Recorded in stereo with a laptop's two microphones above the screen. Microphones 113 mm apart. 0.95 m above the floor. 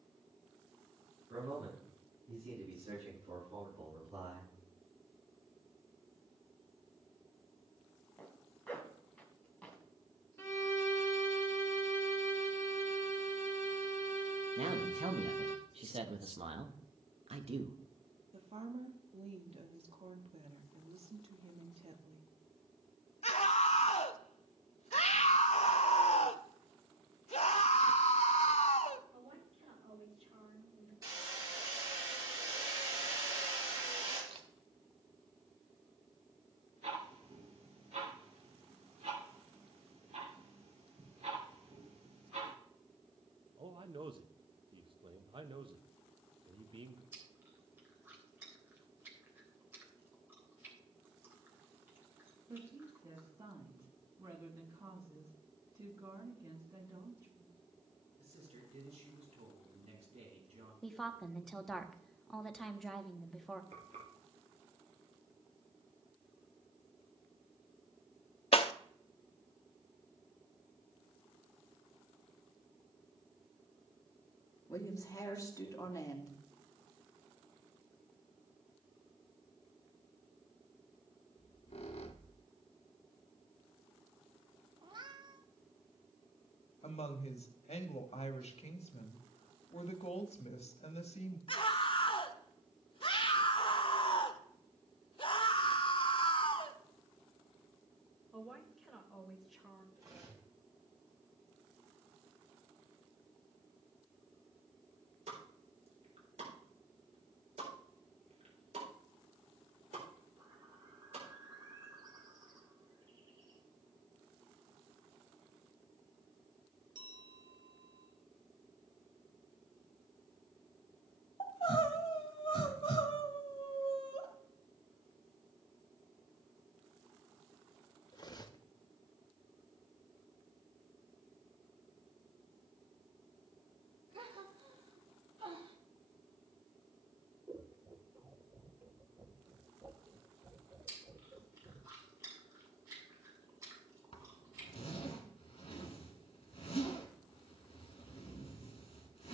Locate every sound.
1.3 s a man speaking: 55° right (ahead or behind), 7 m; by 4.5 s 60° right (ahead or behind), 11.5 m
8.2 s a zipper: 10° left (ahead or behind), 2.5 m
10.4 s a violin: 25° left (ahead or behind), 2 m
14.6 s a man speaking: 65° right (ahead or behind), 1.3 m
18.3 s a woman speaking: 65° right (ahead or behind), 1.7 m
23.2 s a scream: 75° left (ahead or behind), 0.7 m
29.1 s a woman speaking: 60° right (ahead or behind), 7.5 m
31.0 s hammering: 30° right (ahead or behind), 7 m
34.3 s a camera shutter: 55° right (ahead or behind), 1.6 m
36.8 s ticking: 80° right, 2.5 m
43.6 s a man speaking: 50° right (ahead or behind), 1.2 m
47.1 s chewing: 20° right (ahead or behind), 3.5 m
52.5 s a woman speaking: 35° right (ahead or behind), 6.5 m
58.2 s a man speaking: 80° right, 4 m
60.8 s a woman speaking: 5° left (ahead or behind), 1.6 m
63.7 s frying: 80° right, 4 m
68.5 s breaking glass: 60° left (ahead or behind), 0.6 m
74.7 s a woman speaking: 30° left (ahead or behind), 2 m
81.4 s a squeak: 65° left (ahead or behind), 0.8 m
84.8 s a cat meowing: 40° right (ahead or behind), 0.7 m
86.8 s a woman speaking: 70° left (ahead or behind), 1.4 m
91.5 s a scream: 50° left (ahead or behind), 1.0 m
98.3 s a woman speaking: centre (ahead or behind), 3.5 m
100.0 s cutlery clinking: 30° right (ahead or behind), 4.5 m
105.3 s a pop: 75° right (ahead or behind), 4 m
110.4 s a bird: 40° right (ahead or behind), 4 m
117.0 s a bell: 45° right (ahead or behind), 2.5 m
121.4 s crying: 50° left (ahead or behind), 2.5 m
128.1 s cutlery clinking: 40° left (ahead or behind), 0.8 m
134.1 s a gasp: 50° right (ahead or behind), 1.8 m
137.5 s scissors: 20° right (ahead or behind), 0.8 m
140.9 s chewing: 30° right (ahead or behind), 6.5 m
144.1 s a zipper: 60° left (ahead or behind), 2 m